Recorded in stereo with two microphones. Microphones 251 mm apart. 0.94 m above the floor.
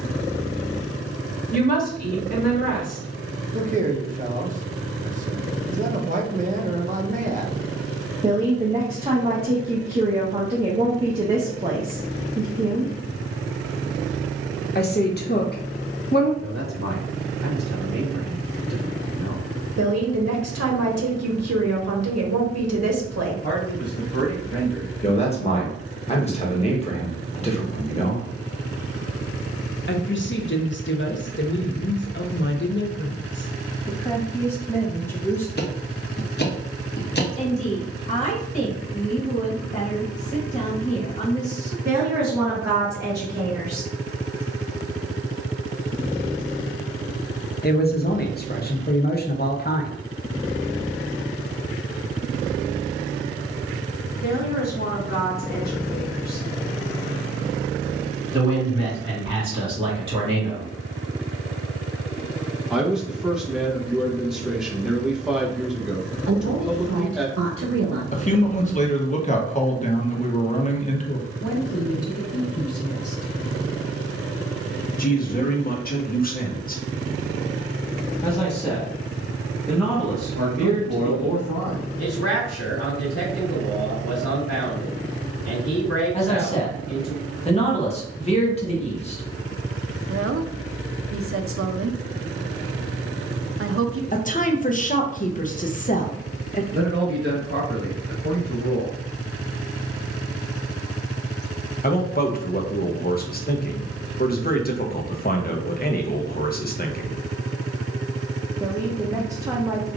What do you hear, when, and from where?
1.5 s a woman speaking: 35° left (ahead or behind), 1.2 m
3.5 s a man speaking: 30° right (ahead or behind), 0.7 m
8.2 s a woman speaking: 25° right (ahead or behind), 0.8 m
14.8 s a woman speaking: 40° left (ahead or behind), 0.8 m
16.4 s a man speaking: 40° right (ahead or behind), 1.8 m
19.8 s a woman speaking: 80° right, 1.0 m
23.4 s a man speaking: 65° left (ahead or behind), 1.5 m
25.0 s a man speaking: 25° left (ahead or behind), 1.1 m
29.9 s a woman speaking: 45° left (ahead or behind), 0.7 m
33.9 s a woman speaking: 10° left (ahead or behind), 1.1 m
35.6 s ticking: 40° left (ahead or behind), 0.6 m
37.4 s a woman speaking: 25° left (ahead or behind), 1.3 m
41.9 s a woman speaking: 25° right (ahead or behind), 2 m
47.6 s a man speaking: 40° left (ahead or behind), 0.6 m
54.2 s a woman speaking: 40° left (ahead or behind), 1.2 m
58.3 s a man speaking: 20° right (ahead or behind), 2 m
62.7 s a man speaking: 5° right (ahead or behind), 0.8 m
66.3 s a woman speaking: 60° right (ahead or behind), 0.7 m
68.1 s a man speaking: 30° left (ahead or behind), 0.6 m
71.4 s a woman speaking: 65° left (ahead or behind), 1.3 m
75.0 s a man speaking: 35° left (ahead or behind), 0.8 m
78.2 s a man speaking: 5° left (ahead or behind), 1.0 m
80.3 s a man speaking: 65° right (ahead or behind), 1.4 m
82.0 s a man speaking: 75° left (ahead or behind), 1.5 m
86.1 s a man speaking: 25° left (ahead or behind), 1.0 m
90.1 s a woman speaking: 60° right (ahead or behind), 0.5 m
94.1 s a woman speaking: 30° left (ahead or behind), 0.6 m
96.7 s a man speaking: 40° right (ahead or behind), 1.3 m
101.8 s a man speaking: 35° left (ahead or behind), 0.6 m
108.6 s a woman speaking: 15° right (ahead or behind), 0.5 m